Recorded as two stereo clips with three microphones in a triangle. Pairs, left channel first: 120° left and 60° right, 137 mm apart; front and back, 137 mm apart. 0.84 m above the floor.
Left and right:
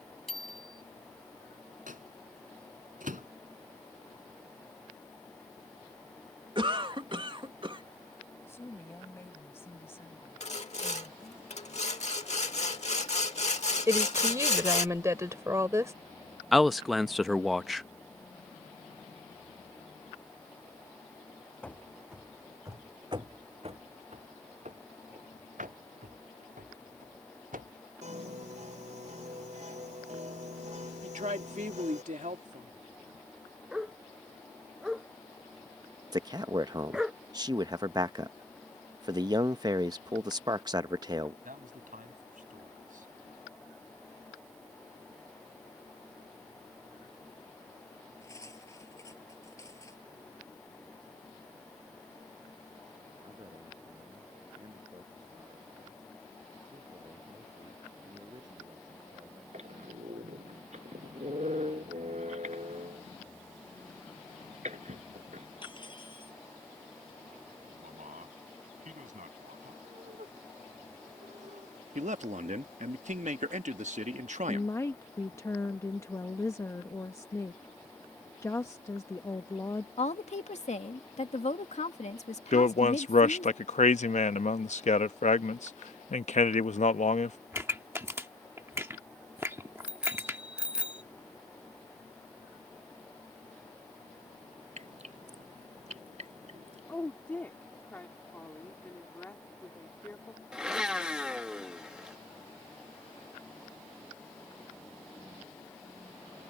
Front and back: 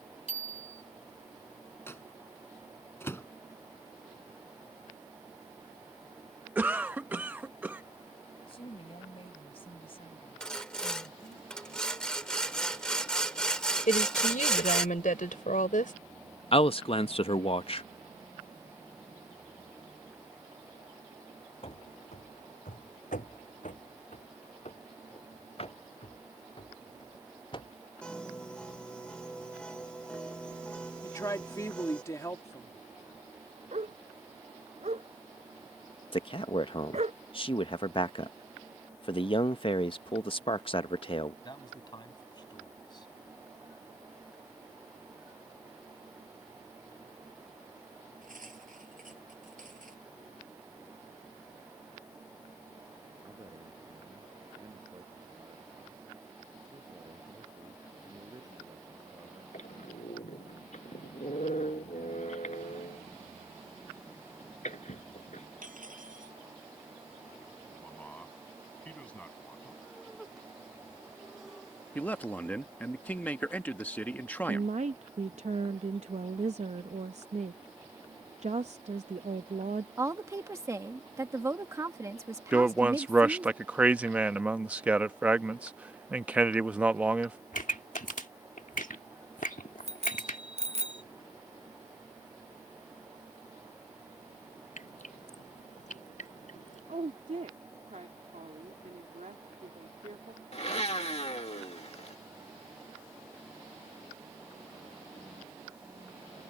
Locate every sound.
0.3 s a bicycle bell: 155° right
1.9 s a microwave: 75° right
6.5 s a cough: 105° right
8.5 s a woman speaking: 45° left
10.4 s sawing: 85° left
13.9 s a woman speaking: 10° left
16.5 s a man speaking: 30° left
21.6 s running footsteps: 40° left; by 27.8 s 55° right
28.0 s a piano: 85° right
31.0 s a woman speaking: 65° right
33.7 s a dog barking: 145° right
36.1 s a man speaking: 15° right
41.4 s a man speaking: 60° right
48.2 s cutlery clinking: 175° right
53.2 s a man speaking: 120° right
59.5 s a squeak: 30° right
65.6 s cutlery clinking: 175° left
67.6 s a man speaking: 80° right
69.8 s laughter: 90° right
72.0 s a man speaking: 75° right
74.5 s a woman speaking: 175° right
80.0 s a woman speaking: 115° left
82.5 s a man speaking: 100° left
87.5 s a pop: 10° left
89.9 s a bicycle bell: 140° right
94.8 s dripping: 25° right
96.9 s a woman speaking: 165° right
100.5 s a blender: 25° left